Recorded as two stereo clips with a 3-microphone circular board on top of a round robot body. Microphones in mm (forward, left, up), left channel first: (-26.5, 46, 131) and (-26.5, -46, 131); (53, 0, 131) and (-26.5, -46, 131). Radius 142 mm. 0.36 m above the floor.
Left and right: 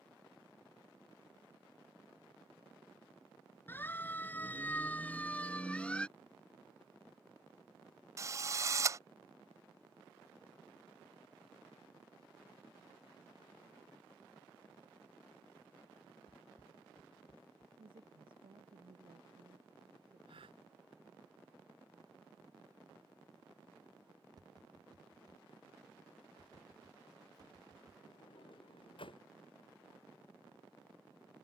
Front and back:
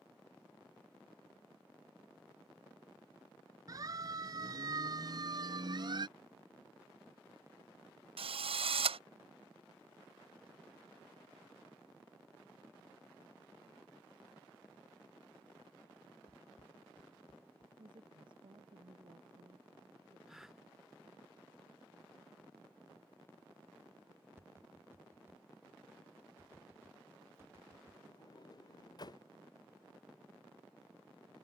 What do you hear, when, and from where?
3.7 s a siren: 160° left; by 6.1 s 170° left
8.2 s a drill: 145° right
16.3 s footsteps: 60° left; by 17.7 s 55° left
17.8 s a woman speaking: 115° right
20.3 s a gasp: 65° right
24.4 s tapping: 95° right
28.1 s a sliding door: 70° left